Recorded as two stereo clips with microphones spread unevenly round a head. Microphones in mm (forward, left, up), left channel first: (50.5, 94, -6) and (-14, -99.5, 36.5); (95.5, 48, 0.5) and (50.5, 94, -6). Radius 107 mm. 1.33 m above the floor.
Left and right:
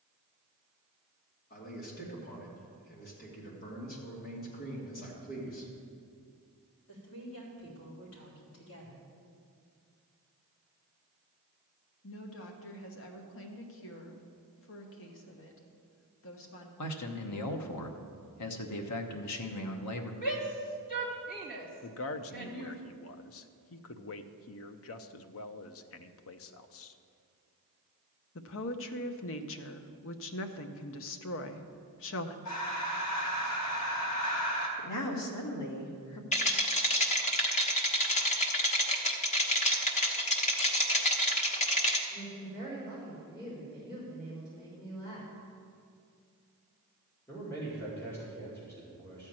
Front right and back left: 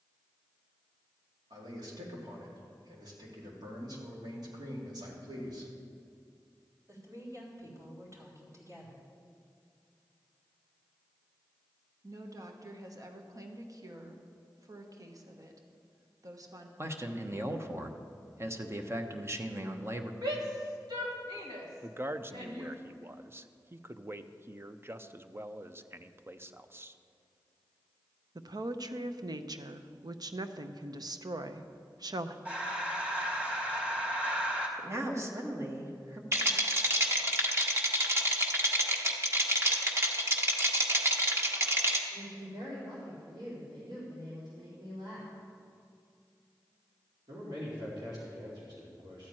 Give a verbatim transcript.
I lay a stick upon it, and the stick either burns or remains green as I please. The three young people were talking together. No doctor has ever claimed a cure for a case of it, though spon- Question in the old form as to the effect of machinery on labor. Mister Penis! The guards knew Can you where he was. He could wait here just as well as any place else. The poetry of nature, which nothing can destroy, shall. Now suddenly, her. I'm very lucky for you that you have been able to make me laugh. There were many fantastic answers to the question.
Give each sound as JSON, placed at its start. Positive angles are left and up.
{"t": 1.5, "sound": "a man speaking", "azimuth_deg": 120, "distance_m": 2.5}
{"t": 6.9, "sound": "a woman speaking", "azimuth_deg": 95, "distance_m": 3.5}
{"t": 12.0, "sound": "a woman speaking", "azimuth_deg": 105, "distance_m": 1.2}
{"t": 16.8, "sound": "a man speaking", "azimuth_deg": 80, "distance_m": 1.0}
{"t": 20.2, "sound": "a shout", "azimuth_deg": 125, "distance_m": 2.5}
{"t": 21.8, "sound": "a man speaking", "azimuth_deg": 80, "distance_m": 0.7}
{"t": 28.4, "sound": "a woman speaking", "azimuth_deg": 110, "distance_m": 0.7}
{"t": 32.5, "sound": "breathing", "azimuth_deg": 60, "distance_m": 2.0}
{"t": 34.8, "sound": "a woman speaking", "azimuth_deg": 85, "distance_m": 1.7}
{"t": 36.3, "sound": "a rattle", "azimuth_deg": 130, "distance_m": 1.0}
{"t": 42.1, "sound": "a woman speaking", "azimuth_deg": 145, "distance_m": 3.5}
{"t": 47.3, "sound": "a man speaking", "azimuth_deg": 150, "distance_m": 2.5}